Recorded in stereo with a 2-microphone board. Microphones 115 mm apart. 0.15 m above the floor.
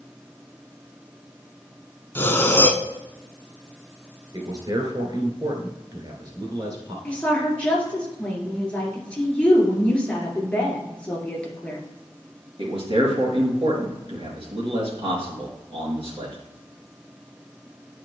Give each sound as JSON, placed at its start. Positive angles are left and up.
{"t": 2.1, "sound": "breathing", "side_deg": 20, "distance_m": 0.5}
{"t": 4.3, "sound": "a man speaking", "side_deg": -35, "distance_m": 1.9}
{"t": 7.0, "sound": "a woman speaking", "side_deg": 10, "distance_m": 2.5}
{"t": 12.6, "sound": "a man speaking", "side_deg": -55, "distance_m": 2.5}